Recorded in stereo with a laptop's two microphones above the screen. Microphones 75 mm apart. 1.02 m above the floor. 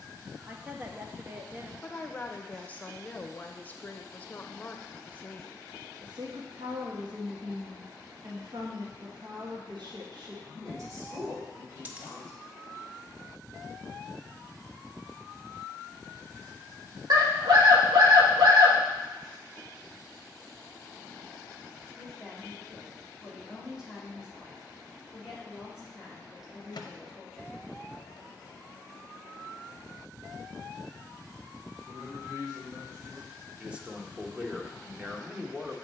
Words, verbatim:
I said that yesterday at dinner. But I rather guess I know why his grave was not marked with its name. The sacred power was in the beam, and from it the prow of the ship should come. It's a skull, if he's right. With them he killed, for the only time in his life, forget lost time was every day a torture. Whatever pays the last month. It's going full bigger, and there are many water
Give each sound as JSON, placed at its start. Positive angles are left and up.
{"t": 0.4, "sound": "a woman speaking", "side_deg": -25, "distance_m": 0.7}
{"t": 1.8, "sound": "a woman speaking", "side_deg": 20, "distance_m": 0.8}
{"t": 6.0, "sound": "a woman speaking", "side_deg": -70, "distance_m": 1.6}
{"t": 10.4, "sound": "a woman speaking", "side_deg": -50, "distance_m": 3.5}
{"t": 11.8, "sound": "a dropped coin", "side_deg": -25, "distance_m": 1.2}
{"t": 17.1, "sound": "a scream", "side_deg": -65, "distance_m": 1.9}
{"t": 22.0, "sound": "a woman speaking", "side_deg": -10, "distance_m": 1.8}
{"t": 26.7, "sound": "a microwave", "side_deg": 65, "distance_m": 0.6}
{"t": 31.9, "sound": "a man speaking", "side_deg": -35, "distance_m": 2.5}
{"t": 33.6, "sound": "a man speaking", "side_deg": -15, "distance_m": 1.3}